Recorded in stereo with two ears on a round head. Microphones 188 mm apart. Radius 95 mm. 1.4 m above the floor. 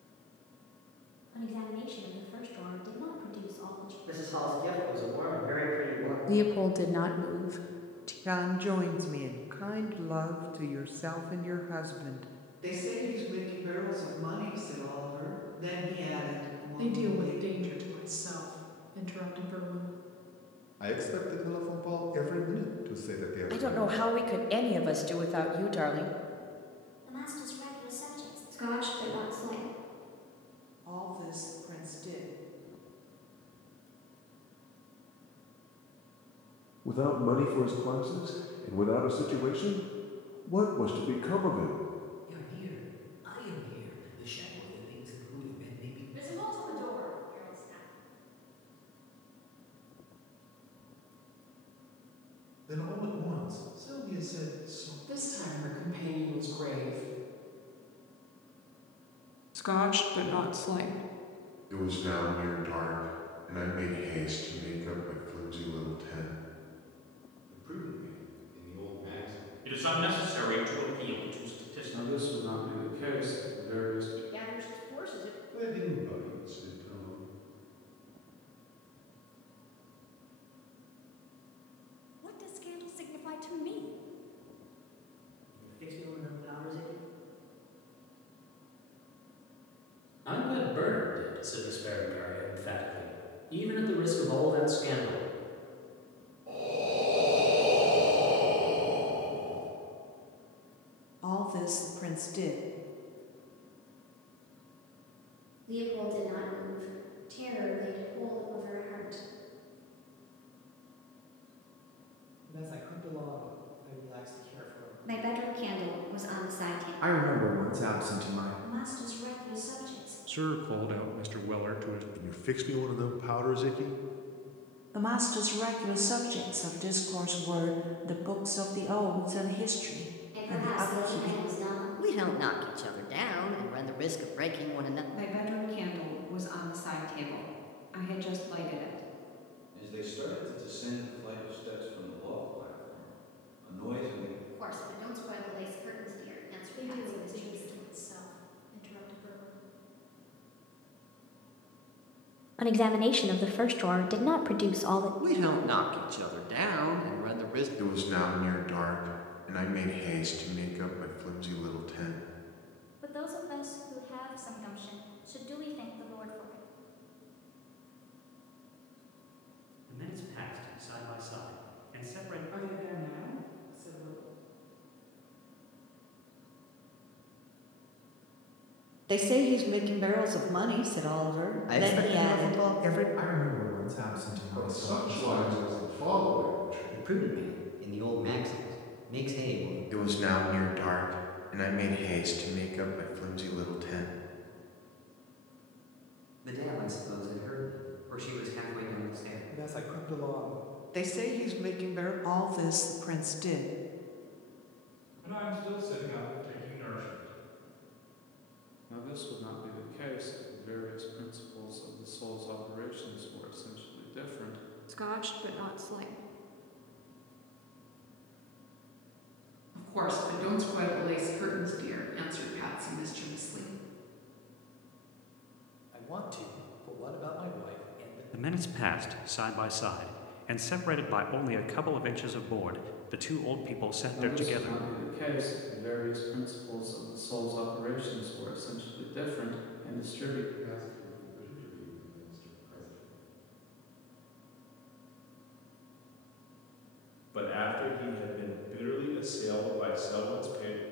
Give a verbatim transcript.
An examination of the first drawer did not produce all the... Missus Hall's gift was a warm and very pretty book. Leopold did not move. Tian joins me in kind love to yourself and your husband. They say he's wicked barrels of money, said Oliver. Then he added... They deal with danger to myself, interrupted Berwin. I expect the telephone call every minute to say that they are... I don't know how we could any of us do without you, darling. The master's regular subjects. Scotch, but not slang. All this the prince did. Without money for his classes, and without a situation, what was to become of him? You're here. I am here. The shadow of the things that would have been maybe... There's a bolt on the door, Harold snapped. Then all at once, Sylvia said so. This time her companion was grave. Scotched but not slain. It was now near dark, and I made haste to make up my flimsy little tent. Prudently, in the old magazine. It is unnecessary to appeal to statistics. Now this would not be the case. The various gathers its forces. Where didn't buddy sit down? What does scandal signify to me? Fix me one of them powders, Icky? I'm glad Bernard did, said Miss Berengaria emphatically, even at the risk of all that scandal. All this the prince did. Leopold did not move. Terror laid hold of her heart. And as I crept along, I relaxed the care for her. My bedroom candle was on the side table. I remember once absent in my... The master's regular subjects. Sir, called out Mister Weller to it. Can you fix me one of them powders, Icky? The master's regular subjects of discourse were the books of the odes and history. And the upkeeping was not. We don't knock each other down and run the risk of breaking one another. My bedroom candle was on the side table. I had just lighted it. As they started to descend the flight of steps from the loft platform, a noise... Of course, but don't spoil the lace curtains, dear. Answer the hands of this trees to itself, interrupted Berwin. An examination of the first drawer did not produce all that... We don't knock each other down and run the risk... It was now near dark, and I made haste to make up my flimsy little tent. But those of us who have some gumption should duly thank the Lord for it. The minutes passed side by side, and separated... Are they there now? said Will. They say he's making barrels of money, said Oliver. I then he added... Every... I remember once absent in my such lines as the following. The prudent man, in the old maxims, makes hay. It was now near dark, and I made haste to make up my flimsy little tent. Madame, I suppose, had heard me, or she was halfway down the stairs. And as I crept along, they say he's making barrels. All this the prince did. And I'm still sitting up, taking nourishment. Now this would not be the case if the various principles of the soul's operations were essentially different. Scotched but not slain. Of course, but don't spoil the lace curtains, dear, answered Patsy mischievously. I want to, but what about my wife and the... The minutes passed, side by side, and separated by only a couple of inches of board, the two old people sat there together. This would not be the case if the various principles of the soul's operations were essentially different and distributed. But after he had been bitterly assailed by Selwyn's pit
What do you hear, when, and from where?
1.3 s a woman speaking: 75° left (ahead or behind), 1.2 m
4.1 s a man speaking: 75° right (ahead or behind), 3 m
6.3 s a woman speaking: 15° left (ahead or behind), 0.7 m
8.2 s a woman speaking: 10° right (ahead or behind), 0.5 m
12.6 s a woman speaking: 55° right (ahead or behind), 3 m
16.8 s a woman speaking: 60° right (ahead or behind), 1.2 m
20.8 s a man speaking: 40° left (ahead or behind), 1.2 m
23.5 s a woman speaking: centre (ahead or behind), 0.8 m
27.1 s a woman speaking: 25° left (ahead or behind), 2.5 m
28.5 s a woman speaking: 30° right (ahead or behind), 1.7 m
30.9 s a woman speaking: 25° right (ahead or behind), 1.7 m
36.9 s a man speaking: 30° left (ahead or behind), 0.6 m
42.3 s a man speaking: 60° left (ahead or behind), 1.9 m
46.1 s a woman speaking: 40° right (ahead or behind), 3 m
52.7 s a man speaking: 15° right (ahead or behind), 1.8 m
55.1 s a woman speaking: 70° right (ahead or behind), 3 m
59.5 s a woman speaking: 80° left, 0.8 m
61.7 s a man speaking: 20° right (ahead or behind), 1.6 m
67.5 s a man speaking: 20° right (ahead or behind), 3 m
69.7 s a man speaking: 70° right (ahead or behind), 2.5 m
71.9 s a man speaking: 80° right, 3 m
74.2 s a woman speaking: 20° left (ahead or behind), 1.0 m
75.5 s a man speaking: 55° right (ahead or behind), 3 m
82.2 s a woman speaking: 55° left (ahead or behind), 1.0 m
85.5 s a man speaking: 35° right (ahead or behind), 2 m
90.2 s a man speaking: 15° left (ahead or behind), 2.5 m
96.5 s breathing: 35° right (ahead or behind), 1.8 m
101.2 s a woman speaking: 35° left (ahead or behind), 0.6 m
105.7 s a woman speaking: 65° right (ahead or behind), 3 m
112.5 s a man speaking: 20° right (ahead or behind), 1.9 m
115.0 s a woman speaking: 35° right (ahead or behind), 1.2 m
117.0 s a man speaking: 60° right (ahead or behind), 0.6 m
118.6 s a woman speaking: 90° right, 2.5 m
120.3 s a man speaking: 60° right (ahead or behind), 0.6 m
122.2 s a man speaking: 50° left (ahead or behind), 0.7 m
124.9 s a woman speaking: 10° right (ahead or behind), 0.7 m
130.3 s a woman speaking: 60° right (ahead or behind), 3 m
132.0 s a woman speaking: 55° left (ahead or behind), 0.7 m
135.1 s a woman speaking: 85° left, 1.5 m
139.7 s a man speaking: 30° right (ahead or behind), 1.9 m
144.4 s a woman speaking: 20° right (ahead or behind), 1.9 m
146.8 s a woman speaking: 25° left (ahead or behind), 2 m
152.6 s a woman speaking: 5° left (ahead or behind), 0.5 m
155.2 s a woman speaking: 80° right, 0.7 m
157.8 s a man speaking: 80° left, 1.2 m
163.0 s a woman speaking: 10° left (ahead or behind), 1.4 m
169.9 s a man speaking: 60° right (ahead or behind), 1.4 m
172.5 s a woman speaking: 55° right (ahead or behind), 3 m
179.1 s a woman speaking: 20° right (ahead or behind), 0.6 m
181.7 s a man speaking: 70° left (ahead or behind), 1.0 m
183.2 s a man speaking: 75° left (ahead or behind), 2.5 m
184.6 s a man speaking: 25° right (ahead or behind), 1.5 m
186.9 s a man speaking: 70° right (ahead or behind), 1.2 m
189.9 s a man speaking: 50° left (ahead or behind), 1.2 m
196.4 s a man speaking: 70° right (ahead or behind), 1.8 m
199.5 s a man speaking: 15° left (ahead or behind), 1.0 m
200.9 s a woman speaking: centre (ahead or behind), 1.1 m
202.2 s a woman speaking: 75° left (ahead or behind), 0.6 m
205.2 s a man speaking: 70° right (ahead or behind), 3 m
208.9 s a man speaking: 40° left (ahead or behind), 1.2 m
214.9 s a woman speaking: 65° right (ahead or behind), 0.6 m
219.8 s a woman speaking: 60° right (ahead or behind), 2.0 m
225.9 s a man speaking: 25° left (ahead or behind), 1.3 m
228.3 s a man speaking: 70° left (ahead or behind), 0.6 m
234.2 s a man speaking: 10° left (ahead or behind), 2.5 m
240.5 s a man speaking: 25° right (ahead or behind), 3 m
247.3 s a man speaking: 65° left (ahead or behind), 1.9 m